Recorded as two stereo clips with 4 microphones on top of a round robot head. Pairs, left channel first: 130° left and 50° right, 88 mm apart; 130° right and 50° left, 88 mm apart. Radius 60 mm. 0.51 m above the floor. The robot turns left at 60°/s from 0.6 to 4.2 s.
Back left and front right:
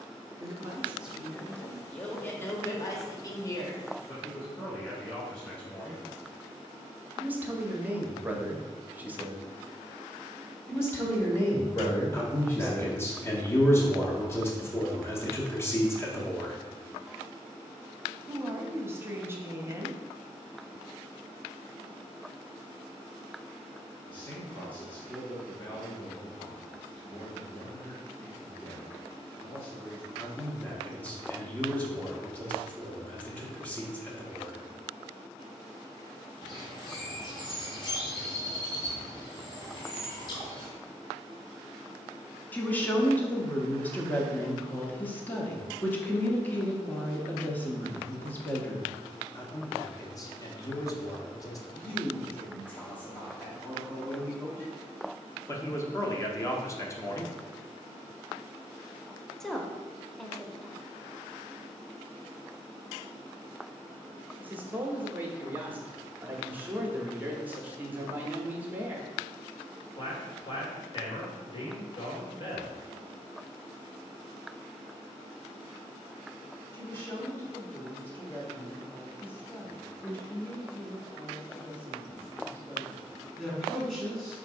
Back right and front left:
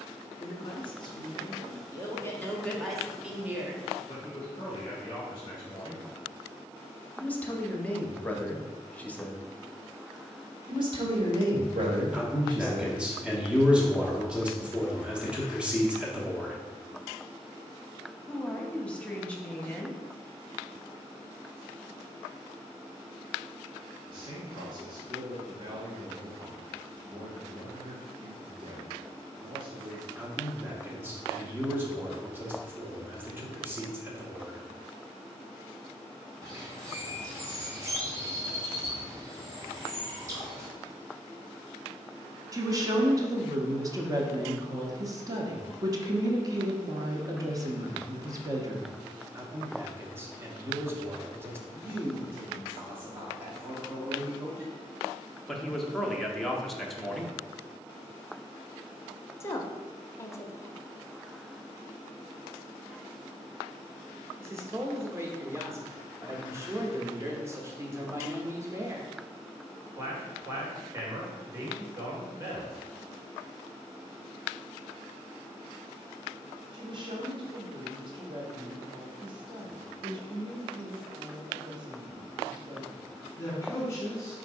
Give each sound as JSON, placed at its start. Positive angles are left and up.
{"t": 0.4, "sound": "a woman speaking", "azimuth_deg": -100, "distance_m": 1.1}
{"t": 1.9, "sound": "a man speaking", "azimuth_deg": -155, "distance_m": 1.1}
{"t": 4.1, "sound": "a man speaking", "azimuth_deg": -160, "distance_m": 2.0}
{"t": 7.2, "sound": "a man speaking", "azimuth_deg": -85, "distance_m": 0.7}
{"t": 10.7, "sound": "a man speaking", "azimuth_deg": 70, "distance_m": 1.7}
{"t": 12.1, "sound": "a man speaking", "azimuth_deg": 115, "distance_m": 0.9}
{"t": 18.3, "sound": "a woman speaking", "azimuth_deg": -65, "distance_m": 0.9}
{"t": 24.1, "sound": "a man speaking", "azimuth_deg": 60, "distance_m": 1.0}
{"t": 30.2, "sound": "a man speaking", "azimuth_deg": 80, "distance_m": 1.1}
{"t": 36.4, "sound": "a bird", "azimuth_deg": 100, "distance_m": 2.0}
{"t": 42.5, "sound": "a woman speaking", "azimuth_deg": 65, "distance_m": 0.9}
{"t": 49.3, "sound": "a man speaking", "azimuth_deg": 105, "distance_m": 0.9}
{"t": 51.7, "sound": "a man speaking", "azimuth_deg": 80, "distance_m": 1.1}
{"t": 55.5, "sound": "a man speaking", "azimuth_deg": 145, "distance_m": 0.8}
{"t": 59.4, "sound": "a woman speaking", "azimuth_deg": -150, "distance_m": 0.7}
{"t": 64.4, "sound": "a man speaking", "azimuth_deg": 10, "distance_m": 1.0}
{"t": 70.0, "sound": "a man speaking", "azimuth_deg": 105, "distance_m": 1.6}
{"t": 76.7, "sound": "a woman speaking", "azimuth_deg": 65, "distance_m": 1.5}
{"t": 83.4, "sound": "a man speaking", "azimuth_deg": -150, "distance_m": 1.5}